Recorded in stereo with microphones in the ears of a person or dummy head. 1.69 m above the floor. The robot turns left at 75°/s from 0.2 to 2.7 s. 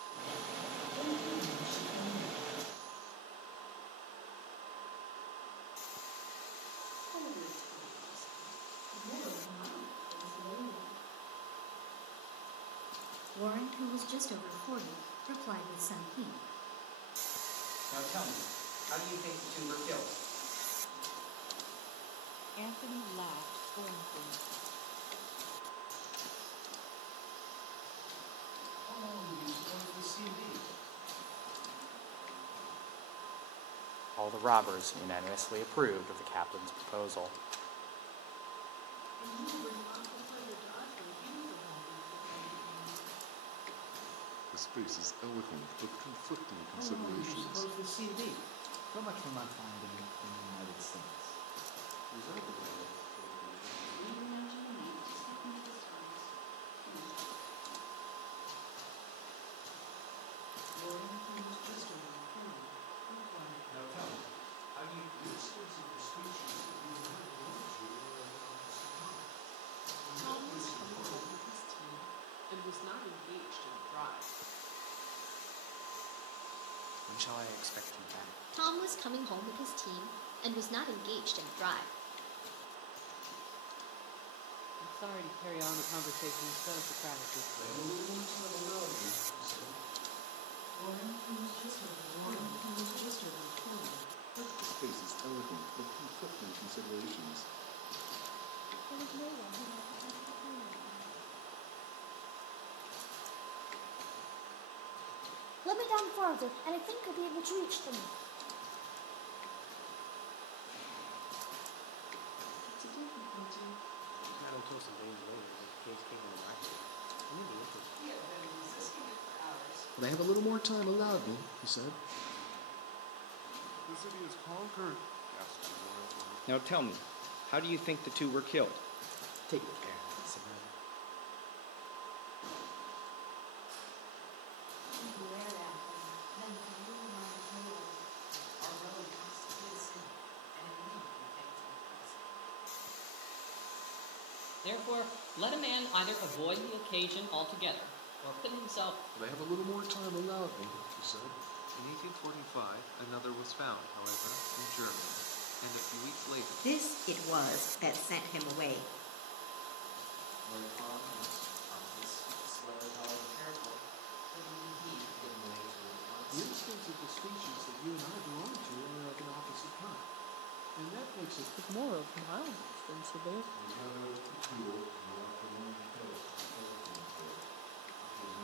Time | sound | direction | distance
0.9 | a woman speaking | 175° left | 6 m
7.1 | a woman speaking | 60° right (ahead or behind) | 3 m
8.9 | a woman speaking | 35° right (ahead or behind) | 7 m
13.3 | a woman speaking | 50° right (ahead or behind) | 2.5 m
17.9 | a man speaking | 5° right (ahead or behind) | 9 m
22.6 | a woman speaking | 30° left (ahead or behind) | 0.6 m
28.9 | a man speaking | 5° left (ahead or behind) | 6 m
34.2 | a man speaking | 15° right (ahead or behind) | 0.5 m
39.2 | a woman speaking | centre (ahead or behind) | 6 m
44.5 | a man speaking | 70° right (ahead or behind) | 1.0 m
46.8 | a man speaking | 30° left (ahead or behind) | 1.5 m
48.9 | a man speaking | 15° right (ahead or behind) | 1.2 m
52.1 | a man speaking | 10° right (ahead or behind) | 3 m
54.0 | a woman speaking | 75° left (ahead or behind) | 3.5 m
60.7 | a woman speaking | 60° left (ahead or behind) | 3 m
63.7 | a man speaking | 15° right (ahead or behind) | 6 m
65.1 | a man speaking | 20° right (ahead or behind) | 9 m
70.2 | a woman speaking | 60° right (ahead or behind) | 1.4 m
77.1 | a man speaking | 75° right (ahead or behind) | 1.2 m
78.5 | a woman speaking | 65° right (ahead or behind) | 1.0 m
84.8 | a man speaking | 10° right (ahead or behind) | 1.0 m
87.5 | a man speaking | 25° right (ahead or behind) | 7.5 m
90.7 | a woman speaking | 10° right (ahead or behind) | 10 m
92.1 | a woman speaking | 65° left (ahead or behind) | 2.5 m
94.6 | a man speaking | 50° right (ahead or behind) | 1.7 m
98.9 | a woman speaking | 30° left (ahead or behind) | 1.0 m
105.7 | a woman speaking | 10° right (ahead or behind) | 1.0 m
112.6 | a woman speaking | 55° left (ahead or behind) | 2.5 m
114.2 | a man speaking | 50° left (ahead or behind) | 0.7 m
118.0 | a woman speaking | 45° right (ahead or behind) | 5.5 m
120.0 | a man speaking | 60° left (ahead or behind) | 0.7 m
123.9 | a man speaking | 25° right (ahead or behind) | 0.6 m
126.5 | a man speaking | 50° left (ahead or behind) | 0.5 m
129.5 | a man speaking | 40° right (ahead or behind) | 0.8 m
135.0 | a woman speaking | 25° right (ahead or behind) | 7.5 m
138.6 | a man speaking | 45° right (ahead or behind) | 5 m
144.6 | a man speaking | 30° left (ahead or behind) | 1.2 m
149.2 | a man speaking | 10° right (ahead or behind) | 1.5 m
151.8 | a man speaking | 85° left | 0.8 m
156.6 | a woman speaking | 50° left (ahead or behind) | 0.9 m
160.4 | a man speaking | 20° right (ahead or behind) | 9 m
166.3 | a man speaking | 5° right (ahead or behind) | 0.7 m
171.6 | a woman speaking | 35° right (ahead or behind) | 0.7 m
173.5 | a man speaking | 10° right (ahead or behind) | 10 m